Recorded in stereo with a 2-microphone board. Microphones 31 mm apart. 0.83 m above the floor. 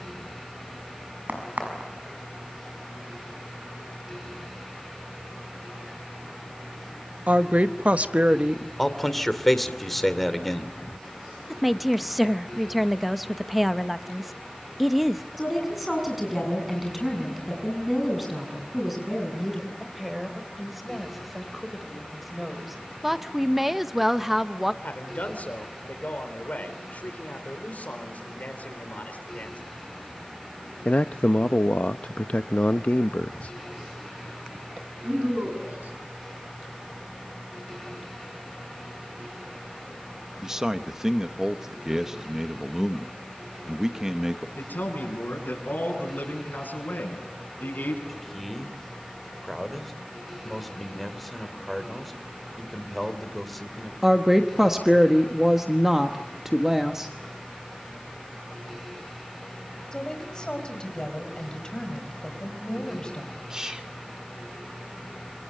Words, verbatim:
Our great prosperity. I'll punch your face if you say that again. But my dear sir, returned the ghost with a pale reluctance, it is. So they consulted together and determined that the miller's daughter, who was very beautiful, a pair of pince-nez sat crooked in his nose. But we may as well have what. Having done so, they go on their way, shrieking out their new songs and dancing the modest dance. Enact the model law to protect non-game birds. Besides, the thing that holds the gas is made of aluminum, and we can't make a... They tell me, Lord, that all the living pass away. The eighth key, proudest, most magnificent of cardinals, be compelled to go seeking... Our great prosperity was not to last. So they consulted together and determined that the miller's daughter...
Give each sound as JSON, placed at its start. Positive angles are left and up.
{"t": 1.3, "sound": "a crack", "side_deg": -65, "distance_m": 6.5}
{"t": 7.3, "sound": "a woman speaking", "side_deg": -45, "distance_m": 1.0}
{"t": 8.8, "sound": "a man speaking", "side_deg": 5, "distance_m": 2.0}
{"t": 11.5, "sound": "a woman speaking", "side_deg": 0, "distance_m": 0.9}
{"t": 15.4, "sound": "a woman speaking", "side_deg": -5, "distance_m": 7.0}
{"t": 19.8, "sound": "a woman speaking", "side_deg": 0, "distance_m": 4.0}
{"t": 23.0, "sound": "a woman speaking", "side_deg": -5, "distance_m": 0.9}
{"t": 24.8, "sound": "a man speaking", "side_deg": 55, "distance_m": 3.5}
{"t": 30.9, "sound": "a man speaking", "side_deg": 50, "distance_m": 0.5}
{"t": 35.0, "sound": "a woman speaking", "side_deg": -80, "distance_m": 7.0}
{"t": 40.4, "sound": "a man speaking", "side_deg": -15, "distance_m": 0.9}
{"t": 44.6, "sound": "a man speaking", "side_deg": 85, "distance_m": 7.0}
{"t": 48.1, "sound": "a man speaking", "side_deg": 0, "distance_m": 2.5}
{"t": 54.0, "sound": "a woman speaking", "side_deg": -15, "distance_m": 1.3}
{"t": 59.9, "sound": "a woman speaking", "side_deg": 25, "distance_m": 5.0}
{"t": 63.5, "sound": "whispering", "side_deg": -20, "distance_m": 2.5}